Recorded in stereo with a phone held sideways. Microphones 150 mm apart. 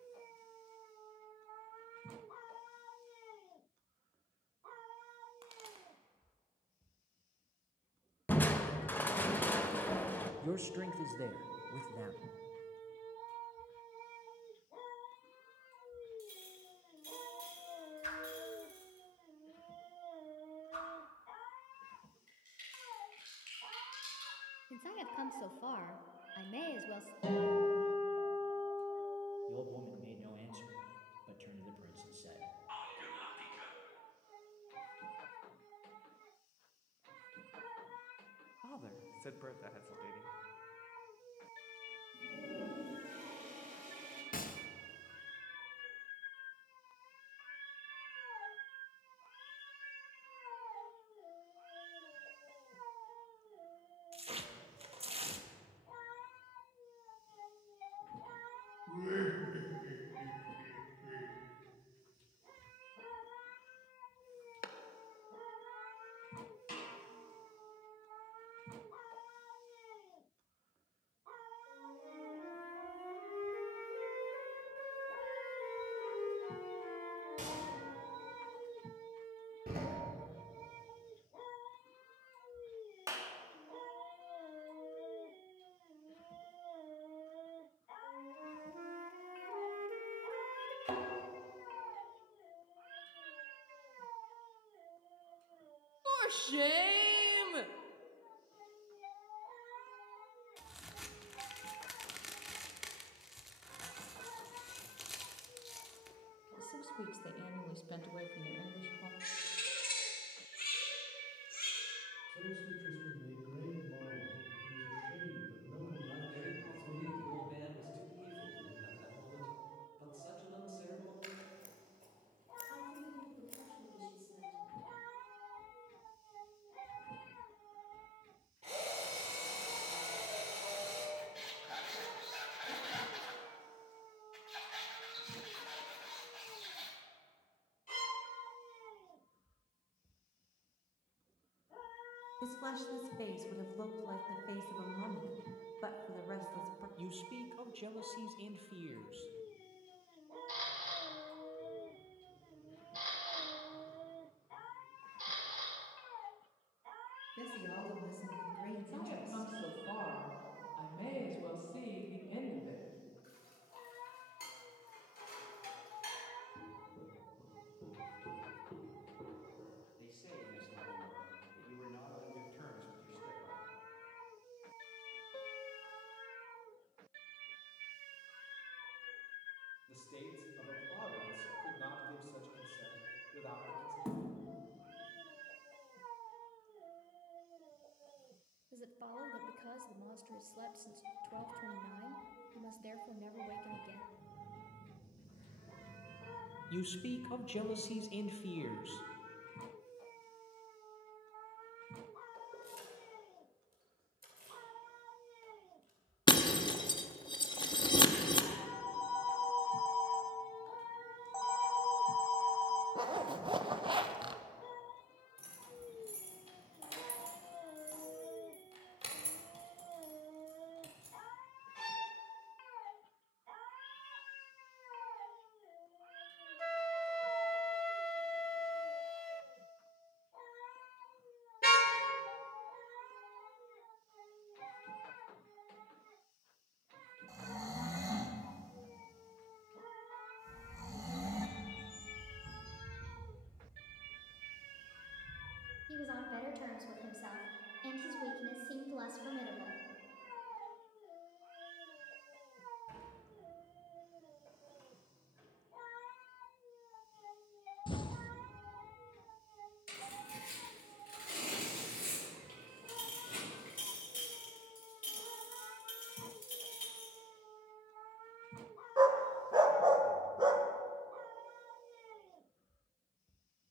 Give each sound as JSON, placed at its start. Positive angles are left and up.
{"t": 5.4, "sound": "a pop", "side_deg": -40, "distance_m": 1.7}
{"t": 8.3, "sound": "crushing", "side_deg": 10, "distance_m": 0.8}
{"t": 10.4, "sound": "a man speaking", "side_deg": -20, "distance_m": 0.7}
{"t": 16.2, "sound": "a clink", "side_deg": -80, "distance_m": 4.0}
{"t": 18.0, "sound": "a whoosh", "side_deg": 50, "distance_m": 2.5}
{"t": 22.3, "sound": "a crack", "side_deg": -65, "distance_m": 5.5}
{"t": 24.7, "sound": "a woman speaking", "side_deg": 60, "distance_m": 0.7}
{"t": 27.2, "sound": "a guitar", "side_deg": 40, "distance_m": 6.0}
{"t": 29.5, "sound": "a man speaking", "side_deg": -50, "distance_m": 1.3}
{"t": 32.7, "sound": "whispering", "side_deg": -10, "distance_m": 1.4}
{"t": 38.6, "sound": "a woman speaking", "side_deg": 15, "distance_m": 0.8}
{"t": 42.1, "sound": "a toilet flushing", "side_deg": -60, "distance_m": 1.9}
{"t": 44.3, "sound": "a gunshot", "side_deg": 65, "distance_m": 0.7}
{"t": 54.1, "sound": "tearing paper", "side_deg": -40, "distance_m": 0.9}
{"t": 58.9, "sound": "laughter", "side_deg": -60, "distance_m": 1.7}
{"t": 64.6, "sound": "a clap", "side_deg": 75, "distance_m": 0.9}
{"t": 66.7, "sound": "a snare drum", "side_deg": 75, "distance_m": 6.0}
{"t": 71.7, "sound": "a flute", "side_deg": -80, "distance_m": 4.0}
{"t": 77.4, "sound": "a gunshot", "side_deg": -55, "distance_m": 1.9}
{"t": 79.7, "sound": "a door slam", "side_deg": -80, "distance_m": 2.5}
{"t": 83.1, "sound": "a clap", "side_deg": -20, "distance_m": 1.6}
{"t": 88.0, "sound": "a flute", "side_deg": -65, "distance_m": 0.9}
{"t": 90.8, "sound": "a thud", "side_deg": -50, "distance_m": 2.5}
{"t": 96.0, "sound": "a shout", "side_deg": -30, "distance_m": 0.5}
{"t": 100.6, "sound": "a crack", "side_deg": 0, "distance_m": 1.2}
{"t": 106.6, "sound": "a woman speaking", "side_deg": 35, "distance_m": 1.2}
{"t": 109.2, "sound": "a bird", "side_deg": 80, "distance_m": 1.8}
{"t": 112.3, "sound": "a man speaking", "side_deg": -30, "distance_m": 6.0}
{"t": 116.3, "sound": "a man speaking", "side_deg": -85, "distance_m": 5.0}
{"t": 121.2, "sound": "scissors", "side_deg": -60, "distance_m": 1.7}
{"t": 122.7, "sound": "a woman speaking", "side_deg": -85, "distance_m": 6.5}
{"t": 128.6, "sound": "a drill", "side_deg": -45, "distance_m": 3.5}
{"t": 131.2, "sound": "a squeak", "side_deg": 0, "distance_m": 4.5}
{"t": 137.9, "sound": "a violin", "side_deg": 60, "distance_m": 6.0}
{"t": 142.4, "sound": "a woman speaking", "side_deg": 20, "distance_m": 1.4}
{"t": 147.0, "sound": "a man speaking", "side_deg": -40, "distance_m": 0.8}
{"t": 150.5, "sound": "a camera shutter", "side_deg": -60, "distance_m": 4.5}
{"t": 157.4, "sound": "a woman speaking", "side_deg": 80, "distance_m": 2.5}
{"t": 158.7, "sound": "a woman speaking", "side_deg": 35, "distance_m": 2.5}
{"t": 163.2, "sound": "dishes clattering", "side_deg": 85, "distance_m": 3.0}
{"t": 166.6, "sound": "footsteps", "side_deg": 30, "distance_m": 2.5}
{"t": 170.0, "sound": "a man speaking", "side_deg": 35, "distance_m": 3.0}
{"t": 175.3, "sound": "a piano", "side_deg": 25, "distance_m": 0.8}
{"t": 179.9, "sound": "a man speaking", "side_deg": 40, "distance_m": 2.5}
{"t": 184.1, "sound": "a thud", "side_deg": -5, "distance_m": 3.0}
{"t": 188.7, "sound": "a woman speaking", "side_deg": -70, "distance_m": 0.7}
{"t": 194.1, "sound": "a phone buzzing", "side_deg": 60, "distance_m": 5.0}
{"t": 196.7, "sound": "a man speaking", "side_deg": 45, "distance_m": 0.9}
{"t": 202.3, "sound": "keys jangling", "side_deg": -75, "distance_m": 3.0}
{"t": 206.3, "sound": "breaking glass", "side_deg": 30, "distance_m": 0.8}
{"t": 208.5, "sound": "a phone ringing", "side_deg": 20, "distance_m": 2.5}
{"t": 212.9, "sound": "a zipper", "side_deg": -35, "distance_m": 0.7}
{"t": 215.4, "sound": "keys jangling", "side_deg": -45, "distance_m": 2.5}
{"t": 221.8, "sound": "a violin", "side_deg": 10, "distance_m": 4.0}
{"t": 226.6, "sound": "a flute", "side_deg": 5, "distance_m": 0.7}
{"t": 231.6, "sound": "a car horn", "side_deg": 80, "distance_m": 2.5}
{"t": 237.3, "sound": "snoring", "side_deg": -20, "distance_m": 1.3}
{"t": 240.5, "sound": "a bird", "side_deg": 40, "distance_m": 5.5}
{"t": 245.9, "sound": "a woman speaking", "side_deg": -30, "distance_m": 2.5}
{"t": 252.9, "sound": "a sliding door", "side_deg": -20, "distance_m": 5.0}
{"t": 257.9, "sound": "an explosion", "side_deg": 35, "distance_m": 0.5}
{"t": 259.9, "sound": "tearing paper", "side_deg": 80, "distance_m": 5.5}
{"t": 262.9, "sound": "a clink", "side_deg": 65, "distance_m": 3.0}
{"t": 269.0, "sound": "a dog barking", "side_deg": -30, "distance_m": 1.1}